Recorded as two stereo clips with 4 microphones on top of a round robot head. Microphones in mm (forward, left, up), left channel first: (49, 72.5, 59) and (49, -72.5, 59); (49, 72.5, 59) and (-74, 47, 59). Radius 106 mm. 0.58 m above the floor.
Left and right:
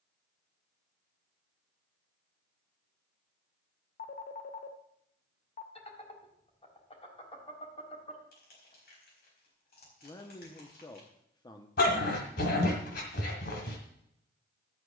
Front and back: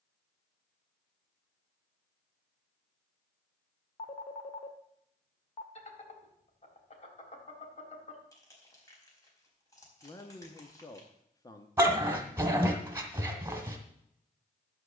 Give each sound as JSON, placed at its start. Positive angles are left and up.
{"t": 4.0, "sound": "a phone ringing", "azimuth_deg": 55, "distance_m": 1.5}
{"t": 5.8, "sound": "laughter", "azimuth_deg": 40, "distance_m": 4.0}
{"t": 8.3, "sound": "crushing", "azimuth_deg": 75, "distance_m": 4.5}
{"t": 10.0, "sound": "a man speaking", "azimuth_deg": 50, "distance_m": 1.1}
{"t": 11.8, "sound": "a dog barking", "azimuth_deg": 120, "distance_m": 2.0}